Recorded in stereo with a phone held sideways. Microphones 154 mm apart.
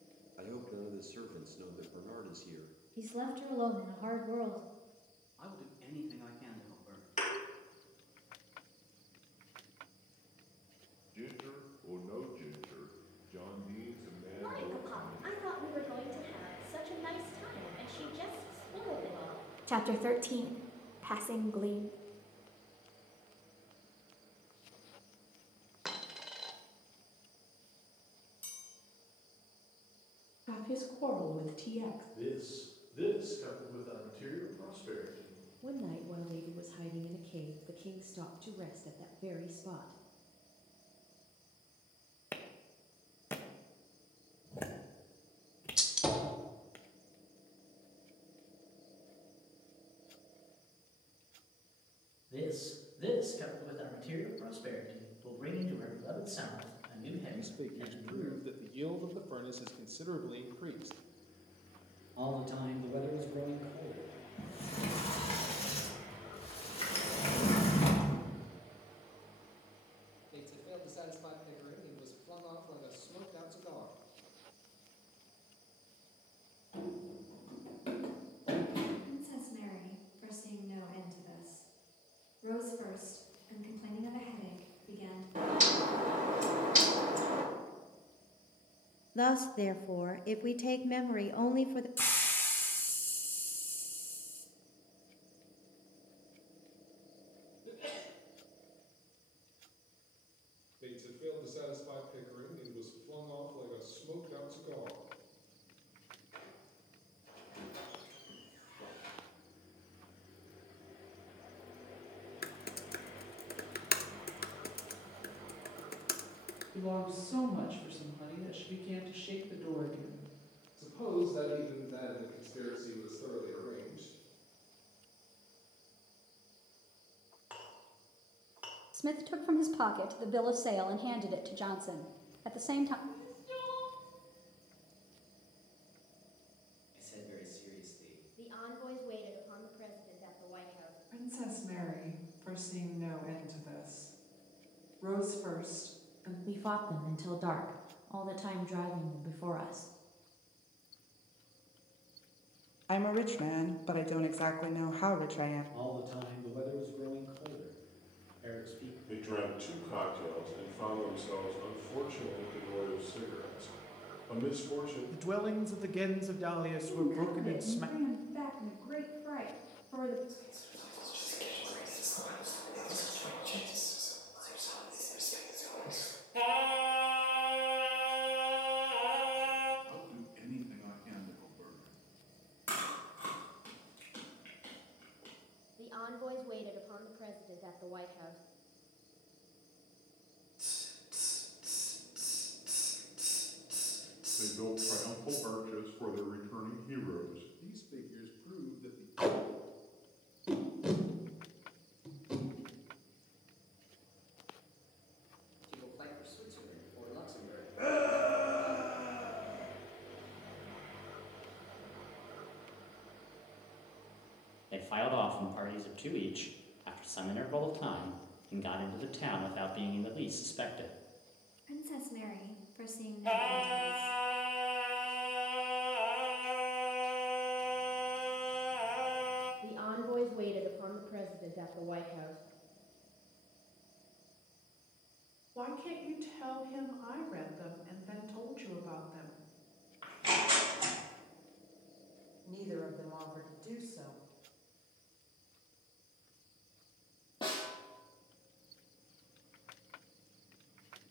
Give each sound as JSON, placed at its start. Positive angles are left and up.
{"t": 0.4, "sound": "a man speaking", "side_deg": -75, "distance_m": 0.8}
{"t": 3.0, "sound": "a woman speaking", "side_deg": -60, "distance_m": 1.5}
{"t": 5.4, "sound": "a man speaking", "side_deg": 0, "distance_m": 1.2}
{"t": 7.2, "sound": "a thud", "side_deg": 55, "distance_m": 3.5}
{"t": 11.1, "sound": "a man speaking", "side_deg": -15, "distance_m": 1.2}
{"t": 14.3, "sound": "a woman speaking", "side_deg": 0, "distance_m": 3.0}
{"t": 19.7, "sound": "a woman speaking", "side_deg": -15, "distance_m": 0.8}
{"t": 25.9, "sound": "a dropped coin", "side_deg": -5, "distance_m": 1.0}
{"t": 28.4, "sound": "a chime", "side_deg": 10, "distance_m": 3.0}
{"t": 30.5, "sound": "a woman speaking", "side_deg": 75, "distance_m": 2.0}
{"t": 32.1, "sound": "a man speaking", "side_deg": 5, "distance_m": 4.0}
{"t": 35.6, "sound": "a woman speaking", "side_deg": -35, "distance_m": 0.8}
{"t": 42.3, "sound": "a clap", "side_deg": 15, "distance_m": 0.8}
{"t": 45.8, "sound": "a gunshot", "side_deg": -5, "distance_m": 1.4}
{"t": 52.3, "sound": "a man speaking", "side_deg": 0, "distance_m": 4.0}
{"t": 57.3, "sound": "a man speaking", "side_deg": -40, "distance_m": 0.8}
{"t": 62.2, "sound": "a man speaking", "side_deg": -85, "distance_m": 1.8}
{"t": 64.4, "sound": "a sliding door", "side_deg": 40, "distance_m": 1.5}
{"t": 70.3, "sound": "a man speaking", "side_deg": 35, "distance_m": 1.8}
{"t": 76.7, "sound": "running footsteps", "side_deg": 50, "distance_m": 4.0}
{"t": 79.0, "sound": "a woman speaking", "side_deg": 70, "distance_m": 3.5}
{"t": 85.3, "sound": "a bird", "side_deg": -55, "distance_m": 1.9}
{"t": 89.2, "sound": "a woman speaking", "side_deg": 65, "distance_m": 0.5}
{"t": 92.0, "sound": "a hiss", "side_deg": 15, "distance_m": 0.8}
{"t": 97.7, "sound": "a sneeze", "side_deg": 60, "distance_m": 2.5}
{"t": 100.8, "sound": "a man speaking", "side_deg": -70, "distance_m": 2.5}
{"t": 106.3, "sound": "a squeak", "side_deg": 80, "distance_m": 3.0}
{"t": 112.4, "sound": "typing on a keyboard", "side_deg": 85, "distance_m": 0.5}
{"t": 116.7, "sound": "a woman speaking", "side_deg": -10, "distance_m": 4.0}
{"t": 120.8, "sound": "a man speaking", "side_deg": 25, "distance_m": 4.0}
{"t": 127.5, "sound": "a clink", "side_deg": -10, "distance_m": 2.0}
{"t": 128.9, "sound": "a woman speaking", "side_deg": -25, "distance_m": 0.6}
{"t": 133.1, "sound": "crying", "side_deg": 40, "distance_m": 1.7}
{"t": 136.9, "sound": "a man speaking", "side_deg": 60, "distance_m": 3.0}
{"t": 138.4, "sound": "a woman speaking", "side_deg": 50, "distance_m": 1.6}
{"t": 141.1, "sound": "a woman speaking", "side_deg": -15, "distance_m": 3.5}
{"t": 146.5, "sound": "a woman speaking", "side_deg": -15, "distance_m": 0.9}
{"t": 152.9, "sound": "a woman speaking", "side_deg": 40, "distance_m": 0.7}
{"t": 155.7, "sound": "a man speaking", "side_deg": -35, "distance_m": 2.0}
{"t": 159.1, "sound": "a man speaking", "side_deg": 10, "distance_m": 4.5}
{"t": 165.1, "sound": "a man speaking", "side_deg": 0, "distance_m": 1.2}
{"t": 166.9, "sound": "a woman speaking", "side_deg": 15, "distance_m": 3.0}
{"t": 170.3, "sound": "whispering", "side_deg": 55, "distance_m": 1.1}
{"t": 176.3, "sound": "singing", "side_deg": -85, "distance_m": 1.4}
{"t": 179.9, "sound": "a man speaking", "side_deg": -65, "distance_m": 1.6}
{"t": 182.7, "sound": "chewing", "side_deg": 15, "distance_m": 4.5}
{"t": 185.8, "sound": "a woman speaking", "side_deg": -25, "distance_m": 0.8}
{"t": 190.6, "sound": "a hiss", "side_deg": -5, "distance_m": 3.5}
{"t": 194.4, "sound": "a man speaking", "side_deg": 15, "distance_m": 3.0}
{"t": 197.6, "sound": "a man speaking", "side_deg": 65, "distance_m": 1.7}
{"t": 199.2, "sound": "tape being pulled", "side_deg": -5, "distance_m": 1.5}
{"t": 205.7, "sound": "a man speaking", "side_deg": 40, "distance_m": 4.0}
{"t": 207.8, "sound": "a shout", "side_deg": 35, "distance_m": 1.2}
{"t": 214.7, "sound": "a man speaking", "side_deg": 40, "distance_m": 1.3}
{"t": 221.7, "sound": "a woman speaking", "side_deg": 65, "distance_m": 1.2}
{"t": 223.2, "sound": "singing", "side_deg": 5, "distance_m": 1.1}
{"t": 229.6, "sound": "a woman speaking", "side_deg": -55, "distance_m": 0.8}
{"t": 235.6, "sound": "a woman speaking", "side_deg": -15, "distance_m": 3.5}
{"t": 240.0, "sound": "tearing paper", "side_deg": -35, "distance_m": 2.5}
{"t": 242.4, "sound": "a woman speaking", "side_deg": -25, "distance_m": 4.5}
{"t": 247.4, "sound": "a snare drum", "side_deg": 30, "distance_m": 2.0}